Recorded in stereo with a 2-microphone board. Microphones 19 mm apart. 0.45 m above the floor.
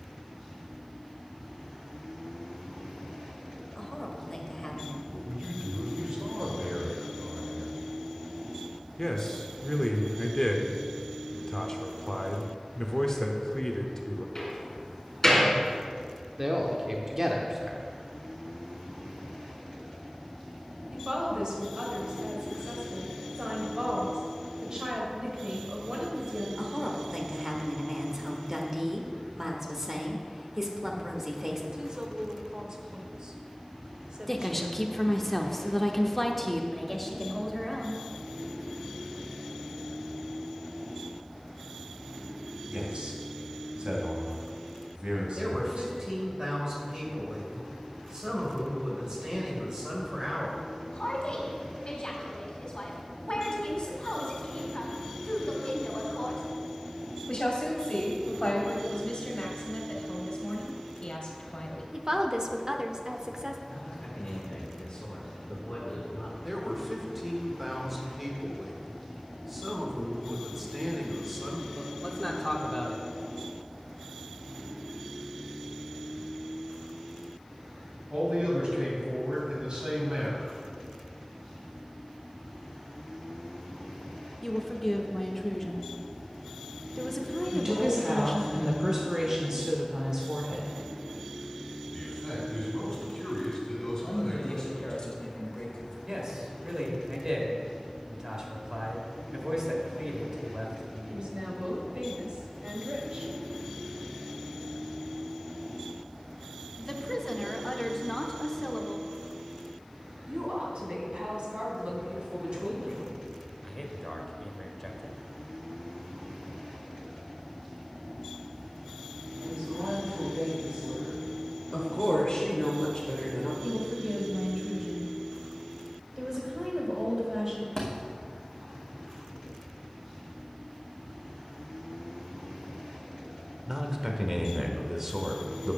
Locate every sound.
3.8 s a woman speaking: 25° left (ahead or behind), 1.5 m
5.1 s a man speaking: 45° right (ahead or behind), 2.0 m
9.0 s a man speaking: 25° left (ahead or behind), 0.9 m
14.3 s a door slam: 20° left (ahead or behind), 3 m
16.4 s a man speaking: 20° right (ahead or behind), 0.7 m
20.9 s a woman speaking: 40° right (ahead or behind), 2 m
26.6 s a woman speaking: 20° right (ahead or behind), 1.3 m
31.7 s a woman speaking: 40° right (ahead or behind), 1.1 m
34.3 s a woman speaking: 10° left (ahead or behind), 0.7 m
36.7 s a woman speaking: 5° left (ahead or behind), 1.6 m
42.7 s a man speaking: 65° right (ahead or behind), 2.5 m
45.4 s a man speaking: 35° right (ahead or behind), 2.0 m
50.9 s a woman speaking: 45° left (ahead or behind), 2 m
57.3 s a woman speaking: 60° left (ahead or behind), 2 m
58.9 s a woman speaking: 65° left (ahead or behind), 1.9 m
61.9 s a woman speaking: 35° right (ahead or behind), 0.8 m
63.7 s a man speaking: 45° left (ahead or behind), 1.6 m
66.4 s a man speaking: 5° right (ahead or behind), 1.4 m
71.8 s a man speaking: 15° left (ahead or behind), 0.9 m
78.1 s a man speaking: 50° right (ahead or behind), 3.5 m
84.4 s a woman speaking: 15° left (ahead or behind), 0.9 m
87.5 s a woman speaking: 30° right (ahead or behind), 0.9 m
91.9 s a man speaking: 20° left (ahead or behind), 3.5 m
94.0 s a man speaking: 50° left (ahead or behind), 2.0 m
96.1 s a man speaking: 30° right (ahead or behind), 1.7 m
101.1 s a woman speaking: 50° right (ahead or behind), 1.8 m
106.8 s a woman speaking: 20° left (ahead or behind), 0.8 m
110.2 s a woman speaking: 65° right (ahead or behind), 3 m
113.6 s a man speaking: 10° left (ahead or behind), 1.4 m
119.4 s a woman speaking: 75° right (ahead or behind), 3 m
121.7 s a woman speaking: 30° left (ahead or behind), 1.3 m
123.6 s a woman speaking: 30° right (ahead or behind), 1.8 m
127.8 s a thud: 30° left (ahead or behind), 2.5 m
133.7 s a man speaking: 20° right (ahead or behind), 1.1 m